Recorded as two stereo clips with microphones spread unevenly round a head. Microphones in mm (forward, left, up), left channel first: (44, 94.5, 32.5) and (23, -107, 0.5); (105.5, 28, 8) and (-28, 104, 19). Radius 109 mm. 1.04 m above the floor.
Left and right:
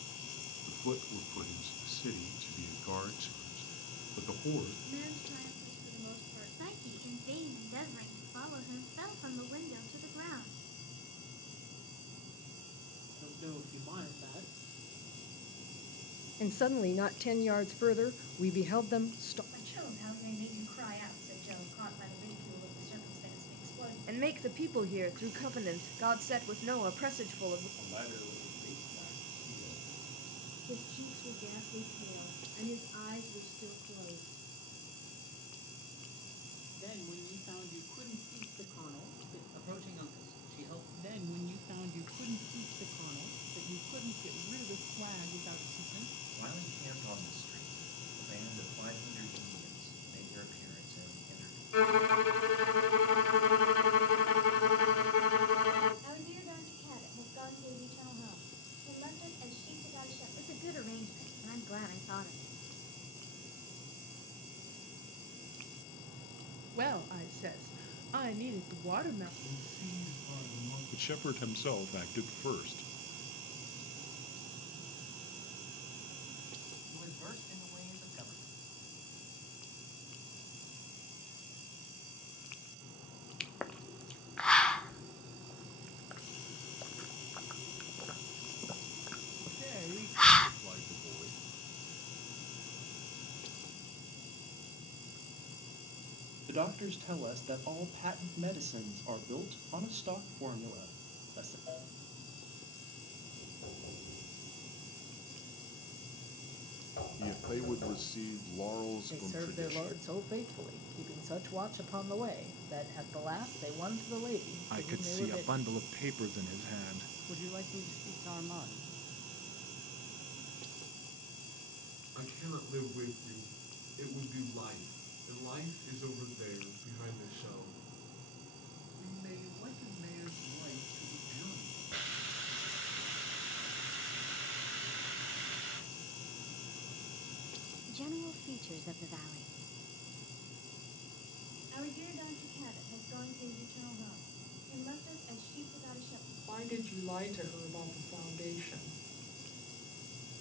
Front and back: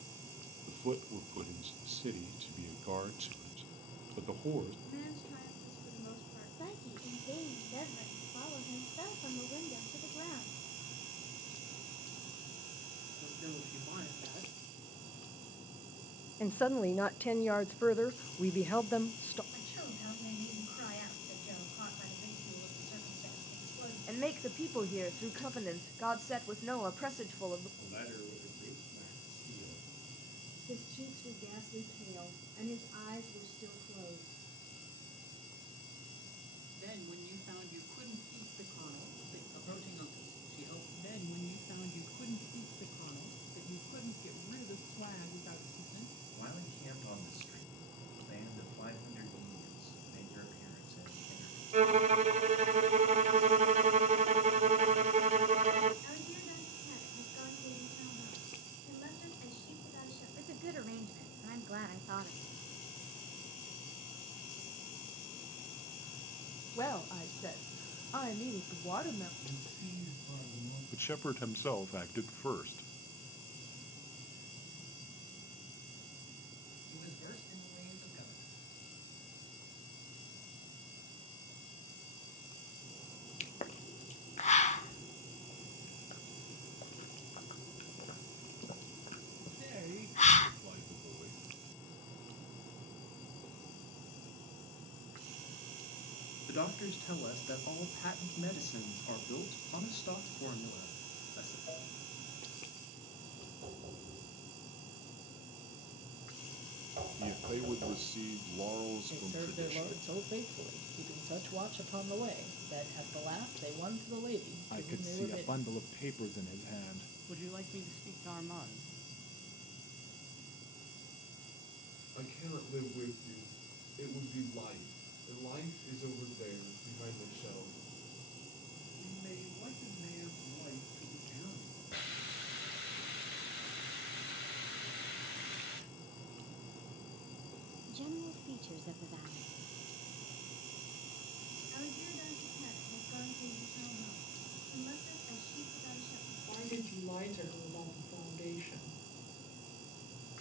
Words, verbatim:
The foot were put into the city to be a guard to it, but the horse... Man's triumph is for the most part psychic. In vain endeavoring to follow him, fell from the window to the ground. Don't know if you mind that. And suddenly, not ten yards further, we beheld them stop. My children, how can I even cry out, said Joe, caught by the ridicule of the circumstance and exploded. And make the people here, through covenant, God set with Noah, presageful of the... A ladder with a great black seal. His cheeks were ghastly pale, and his eyes were still closed. Then, when you found you couldn't beat the colonel, that approaching uncles, she hoped. Then, when you found you couldn't beat the colonel, that you couldn't get rid of swag without treatment. While encamped on the street, a band of five hundred Indians made their appearance and entered. Our dear Doctor Cabot has gone to his eternal home and left us as sheep without a shepherd. It's a good arrangement, and I'm glad I thought of it. Well, I says, I needed the watermelon. The shepherd himself acted first. He was versed in the ways of government. Very, replied the boy. The doctors tell us that all patent medicines are built on a stock formula. That's it. Yet they would receive laurels they from served tradition. Their Lord so faithfully, keeping such watch upon the way, that at the last they won to the lady. I could see a bundle of papers in his hand. Would you like me to speak to Armand? I cannot live with you. It would be life. And life is over there, behind the show. We may liken man's life to a journey. General features of the valley. Our dear Doctor Cabot has gone to his eternal home and left us as sheep without a shepherd. Why did you lie to her about the foundation?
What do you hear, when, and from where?
0.7 s a man speaking: 105° left, 1.0 m
4.8 s a woman speaking: 60° right, 2 m
6.6 s a woman speaking: 100° right, 1.8 m
13.2 s a woman speaking: 160° right, 2.5 m
16.4 s a woman speaking: 45° left, 0.6 m
19.5 s a woman speaking: 55° right, 5 m
24.1 s a woman speaking: 115° right, 0.6 m
27.8 s a man speaking: 35° right, 5 m
30.7 s a woman speaking: 140° right, 1.8 m
36.7 s a woman speaking: 160° left, 2.5 m
39.5 s a man speaking: 50° right, 4 m
41.0 s a woman speaking: 55° right, 1.0 m
46.3 s a man speaking: 55° right, 5.5 m
51.7 s a violin: 110° left, 0.9 m
56.0 s a woman speaking: 35° right, 4.5 m
60.4 s a woman speaking: 140° left, 0.8 m
66.8 s a woman speaking: 95° right, 1.0 m
69.4 s a man speaking: 55° right, 6 m
70.9 s a man speaking: 40° left, 0.8 m
76.9 s a man speaking: 20° right, 6 m
83.4 s a pop: 5° right, 1.0 m
89.5 s a man speaking: 170° right, 1.2 m
96.5 s a woman speaking: 40° right, 1.7 m
101.7 s a cowbell: 40° right, 3.5 m
103.4 s knocking: 125° left, 3 m
107.2 s a man speaking: 150° left, 0.9 m
109.1 s a man speaking: 165° right, 1.2 m
114.7 s a man speaking: 75° right, 0.5 m
117.3 s a man speaking: 120° right, 0.7 m
122.2 s a man speaking: 85° right, 3 m
128.9 s a man speaking: 75° right, 1.9 m
131.9 s a hiss: 70° right, 4.5 m
137.9 s a woman speaking: 170° right, 0.6 m
141.7 s a woman speaking: 40° right, 4.5 m
146.3 s a woman speaking: straight ahead, 4 m